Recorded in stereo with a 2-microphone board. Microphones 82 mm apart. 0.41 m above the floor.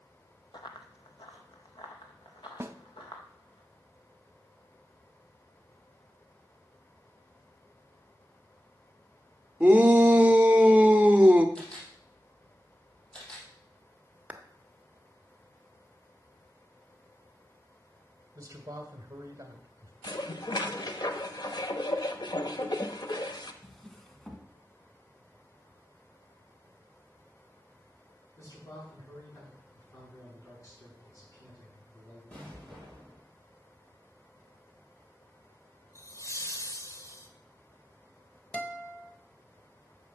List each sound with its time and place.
0.5 s running footsteps: 65° left (ahead or behind), 0.9 m; by 3.6 s 80° left, 3.5 m
2.6 s a snare drum: 30° right (ahead or behind), 0.6 m
9.6 s a shout: 15° right (ahead or behind), 0.9 m
11.6 s a camera shutter: 10° left (ahead or behind), 4 m
14.3 s a clap: 15° right (ahead or behind), 0.9 m
18.4 s a man speaking: 40° right (ahead or behind), 1.8 m
20.0 s dishes clattering: 60° left (ahead or behind), 0.9 m
23.6 s a drawer: 5° left (ahead or behind), 1.4 m
28.4 s a man speaking: 40° left (ahead or behind), 5.5 m
32.3 s an explosion: 20° left (ahead or behind), 6 m
36.0 s laughter: 35° left (ahead or behind), 1.7 m
38.5 s a guitar: 10° left (ahead or behind), 1.0 m